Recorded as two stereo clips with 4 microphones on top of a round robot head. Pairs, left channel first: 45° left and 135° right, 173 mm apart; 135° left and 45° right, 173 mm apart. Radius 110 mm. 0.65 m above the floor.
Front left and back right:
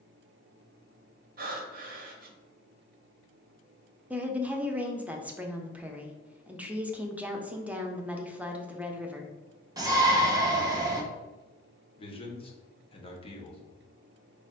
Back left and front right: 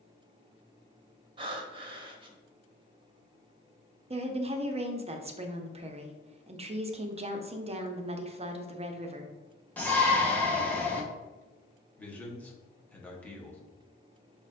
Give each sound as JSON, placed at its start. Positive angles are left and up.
{"t": 1.4, "sound": "breathing", "azimuth_deg": -105, "distance_m": 0.6}
{"t": 4.1, "sound": "a woman speaking", "azimuth_deg": -60, "distance_m": 0.5}
{"t": 9.8, "sound": "a shout", "azimuth_deg": -155, "distance_m": 0.9}
{"t": 12.0, "sound": "a man speaking", "azimuth_deg": 65, "distance_m": 0.8}